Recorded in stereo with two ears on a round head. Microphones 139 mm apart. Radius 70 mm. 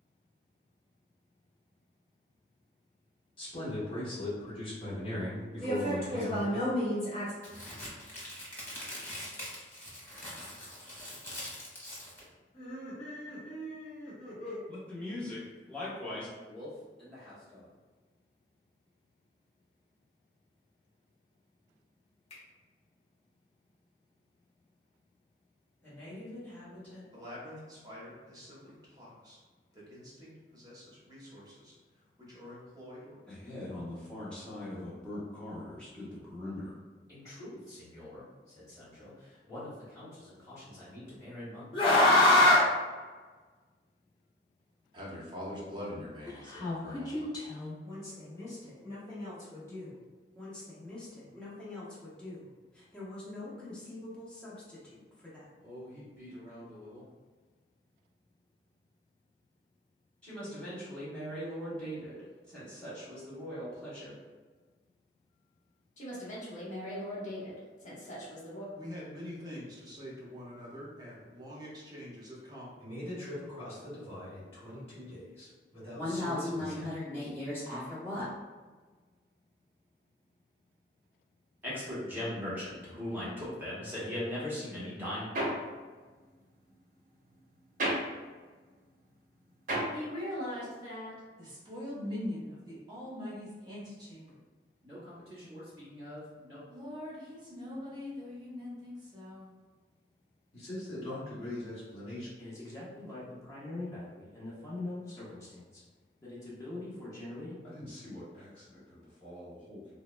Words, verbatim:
Splendid bracelet produced by Mnering The before going effect was by ham. no means accidental. Let the music likewise. Wolf and the house dog. The native inhabitant. The labyrinth spider is simply taught us that instinct possesses resources which are employed or Ahead, on the far side of a burnt corridor, stood the perimeter. In truth, Signor, said Sancho, one of the counsels and cautions I mean to bear in mind. Have your father's blood in your veins. How could you tell? Once they missed it, nothing else would do. Once they missed it, nothing else would do. There was no conceivable substitute for that. Oh, he beat around a little. She must eventually marry Lord David, since such was the royal pleasure. She must eventually marry Lord David, since such was the royal... We had many things to say to one another, and long exchanges of comments. We made the trip across the divide in twenty-two days, without... one thousand nine hundred eight years after what? Expert gem merchant to whom I took them said he had never seen any diamond. He realized that the spoiled minion of the Almighty's antechamber. No competition worth speaking of, no... Lord, he's nobody, though you men think so. He says that Doctor Gray's explanation is exactly like the primary battery and the fundamental circuit stands, that its ability for generating... I didn't see what accident could befall the whole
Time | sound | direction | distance
3.4 | a man speaking | 30° left (ahead or behind) | 1.2 m
5.6 | a woman speaking | 35° left (ahead or behind) | 1.5 m
7.4 | a crack | 15° left (ahead or behind) | 0.7 m
12.5 | laughter | 45° left (ahead or behind) | 1.4 m
14.7 | a man speaking | 5° left (ahead or behind) | 0.7 m
16.4 | a man speaking | 5° left (ahead or behind) | 1.0 m
22.3 | a finger snap | 40° left (ahead or behind) | 0.8 m
25.8 | a woman speaking | 5° left (ahead or behind) | 1.3 m
27.1 | a man speaking | 25° right (ahead or behind) | 0.9 m
33.3 | a man speaking | 5° left (ahead or behind) | 0.8 m
37.1 | a man speaking | 20° left (ahead or behind) | 1.4 m
41.7 | a scream | 30° left (ahead or behind) | 0.9 m
44.9 | a man speaking | 30° right (ahead or behind) | 0.7 m
46.2 | a woman speaking | 20° left (ahead or behind) | 0.6 m
47.8 | a woman speaking | 20° left (ahead or behind) | 1.2 m
50.4 | a woman speaking | 5° left (ahead or behind) | 0.7 m
55.6 | a man speaking | 15° right (ahead or behind) | 1.2 m
60.2 | a woman speaking | 5° left (ahead or behind) | 1.1 m
66.0 | a woman speaking | 45° left (ahead or behind) | 1.0 m
68.8 | a man speaking | 25° right (ahead or behind) | 0.6 m
72.8 | a man speaking | 15° left (ahead or behind) | 1.6 m
76.0 | a woman speaking | 15° left (ahead or behind) | 0.8 m
81.6 | a man speaking | 10° right (ahead or behind) | 0.8 m
85.3 | hammering | 55° right (ahead or behind) | 0.7 m
89.9 | a woman speaking | 35° left (ahead or behind) | 1.5 m
91.4 | a woman speaking | 25° right (ahead or behind) | 0.9 m
94.8 | a man speaking | 25° right (ahead or behind) | 1.3 m
96.7 | a woman speaking | 25° right (ahead or behind) | 0.8 m
100.5 | a man speaking | 40° left (ahead or behind) | 1.4 m
102.4 | a man speaking | 20° left (ahead or behind) | 0.8 m
107.6 | a man speaking | 40° left (ahead or behind) | 1.6 m